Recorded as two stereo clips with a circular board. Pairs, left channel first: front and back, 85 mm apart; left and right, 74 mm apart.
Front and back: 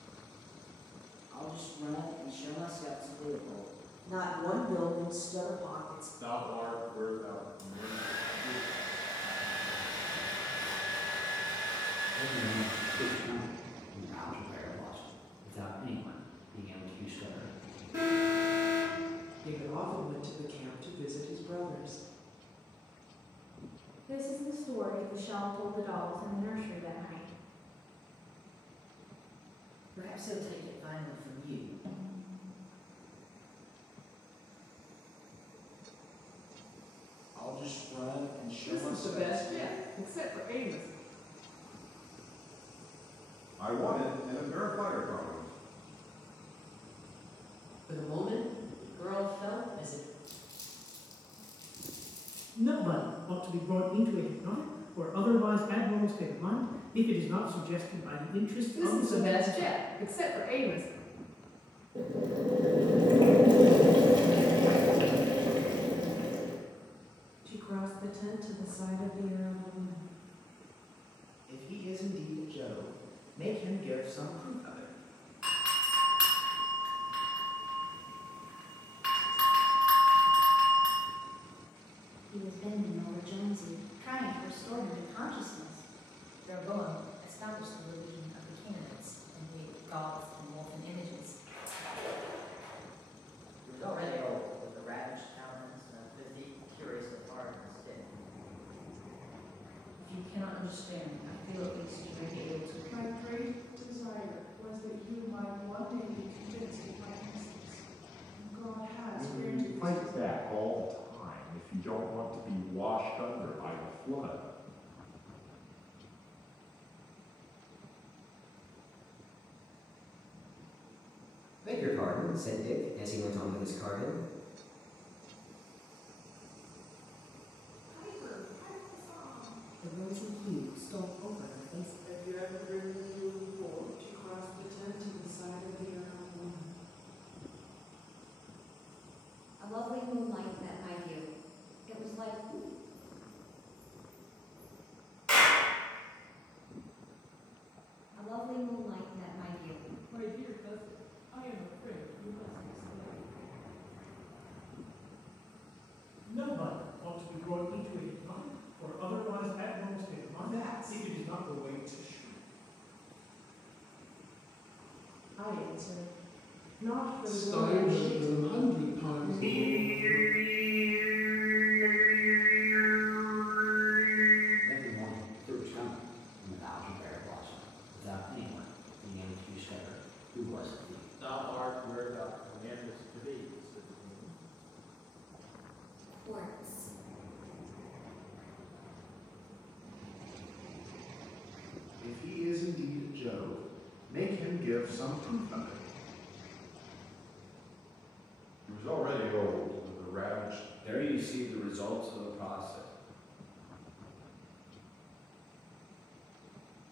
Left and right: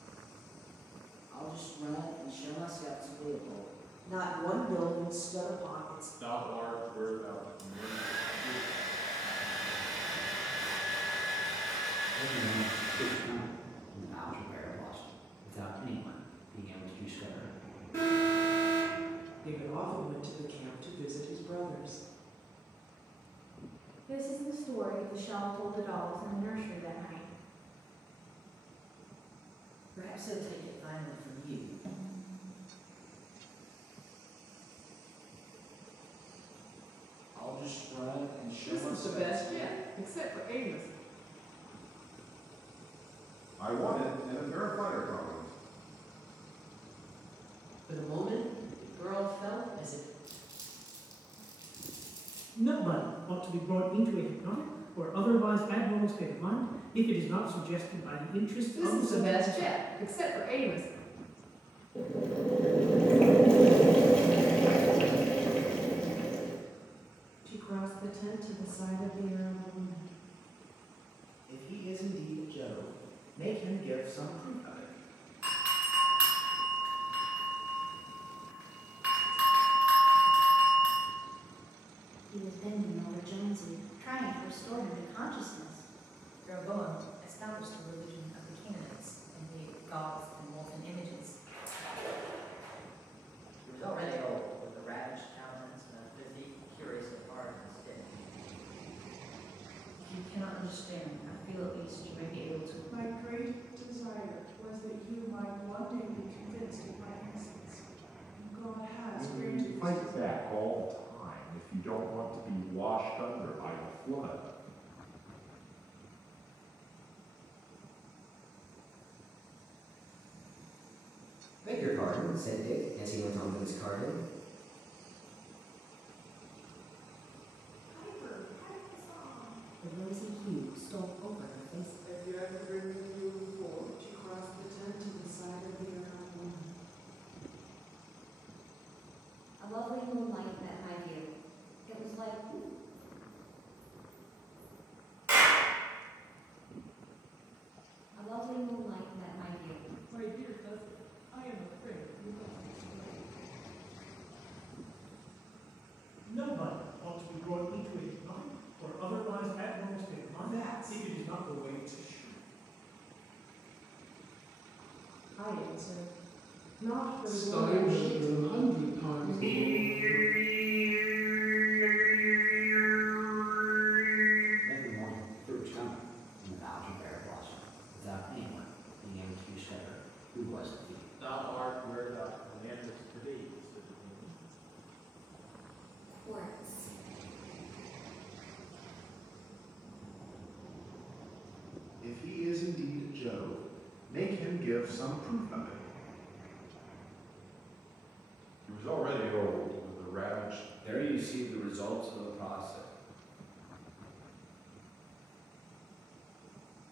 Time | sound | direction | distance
1.3 | a man speaking | 145° left | 1.4 m
4.0 | a woman speaking | 170° left | 1.9 m
6.2 | a man speaking | 160° right | 1.8 m
7.6 | a hair dryer | 5° left | 0.7 m
12.2 | a man speaking | 155° left | 1.6 m
17.9 | an alarm | 135° left | 1.8 m
19.4 | a woman speaking | 135° right | 1.2 m
24.1 | a woman speaking | 155° right | 1.3 m
30.0 | a man speaking | 165° right | 1.9 m
31.9 | a snare drum | 160° right | 0.5 m
37.4 | a man speaking | 70° right | 1.3 m
38.7 | a woman speaking | 160° left | 1.0 m
43.6 | a man speaking | 135° left | 2.0 m
47.9 | a woman speaking | 40° right | 1.2 m
50.2 | crumpling | 45° right | 0.9 m
52.5 | a man speaking | 160° left | 1.1 m
58.8 | a woman speaking | 20° left | 1.1 m
62.0 | boiling | 170° left | 0.5 m
67.5 | a woman speaking | 135° left | 1.4 m
71.5 | a man speaking | 100° left | 1.2 m
75.4 | a doorbell | 120° right | 1.8 m
82.3 | a woman speaking | 125° left | 1.6 m
86.5 | a woman speaking | 170° left | 1.6 m
91.5 | a splash | 130° left | 1.6 m
93.7 | a man speaking | 140° left | 1.9 m
100.0 | a woman speaking | 145° left | 1.8 m
102.9 | a woman speaking | 170° right | 1.7 m
109.1 | a man speaking | 60° left | 1.0 m
121.6 | a man speaking | 80° left | 1.7 m
127.9 | a woman speaking | 140° left | 1.4 m
129.8 | a woman speaking | 25° left | 1.2 m
132.0 | a woman speaking | 35° right | 1.2 m
134.0 | a woman speaking | 55° right | 1.2 m
139.6 | a woman speaking | 105° left | 1.4 m
142.5 | scissors | 15° right | 0.8 m
145.3 | a clap | 70° right | 1.1 m
148.2 | a woman speaking | 30° right | 1.1 m
150.1 | a woman speaking | 40° left | 1.0 m
156.2 | a man speaking | 175° right | 1.8 m
160.3 | a man speaking | 140° left | 1.8 m
165.4 | a woman speaking | 130° left | 1.8 m
167.2 | a woman speaking | 60° right | 1.2 m
169.2 | singing | 155° left | 1.7 m
174.7 | a man speaking | 165° right | 2.0 m
181.2 | a man speaking | 25° left | 1.3 m
186.1 | a woman speaking | 170° left | 2.0 m
192.0 | a man speaking | 150° left | 1.5 m
198.7 | a man speaking | 160° right | 2.0 m
200.8 | a man speaking | 55° left | 1.3 m